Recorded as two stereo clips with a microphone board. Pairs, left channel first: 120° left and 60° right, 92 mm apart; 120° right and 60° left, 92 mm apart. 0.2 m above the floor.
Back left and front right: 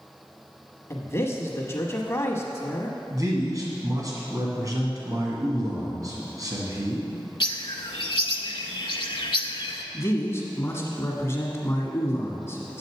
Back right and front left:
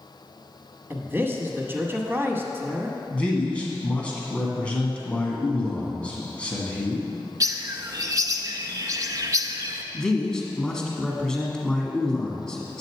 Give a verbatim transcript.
And this is the Church of Christ, sir. These must represent my oolongs, said he. These must represent my oolongs,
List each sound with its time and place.
0.9 s a man speaking: 100° left, 1.1 m
3.1 s a man speaking: 50° right, 1.6 m
7.4 s a bird: 105° left, 0.6 m
9.9 s a man speaking: 160° left, 1.5 m